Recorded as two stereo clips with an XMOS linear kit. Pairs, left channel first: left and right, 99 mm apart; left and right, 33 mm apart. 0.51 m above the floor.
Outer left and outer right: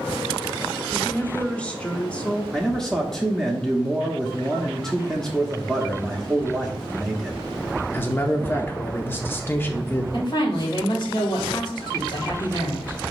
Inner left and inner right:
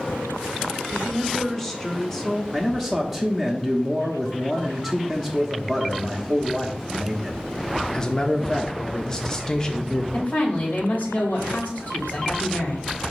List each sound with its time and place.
0.9 s a woman speaking: 15° left (ahead or behind), 1.1 m
2.5 s a man speaking: 5° left (ahead or behind), 1.0 m
7.9 s a man speaking: 20° left (ahead or behind), 0.7 m
10.1 s a woman speaking: 55° left (ahead or behind), 3 m